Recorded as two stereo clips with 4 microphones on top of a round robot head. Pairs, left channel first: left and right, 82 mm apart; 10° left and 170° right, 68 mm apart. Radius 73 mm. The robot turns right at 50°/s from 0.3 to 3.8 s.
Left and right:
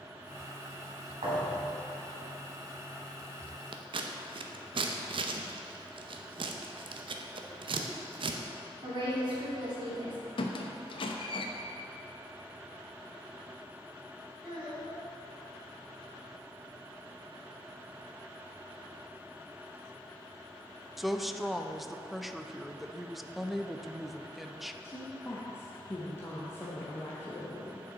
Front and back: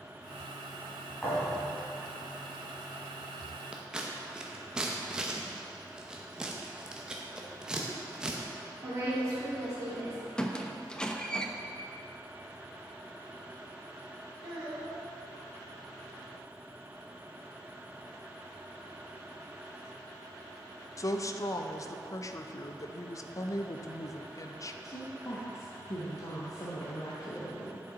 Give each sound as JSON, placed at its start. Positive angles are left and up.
{"t": 1.2, "sound": "a thud", "azimuth_deg": -75, "distance_m": 2.5}
{"t": 3.7, "sound": "scissors", "azimuth_deg": -90, "distance_m": 0.6}
{"t": 8.8, "sound": "a woman speaking", "azimuth_deg": -120, "distance_m": 2.5}
{"t": 10.4, "sound": "a squeak", "azimuth_deg": 90, "distance_m": 0.7}
{"t": 14.4, "sound": "a child speaking", "azimuth_deg": -170, "distance_m": 2.0}
{"t": 21.0, "sound": "a woman speaking", "azimuth_deg": 0, "distance_m": 0.5}
{"t": 24.8, "sound": "a woman speaking", "azimuth_deg": 35, "distance_m": 1.0}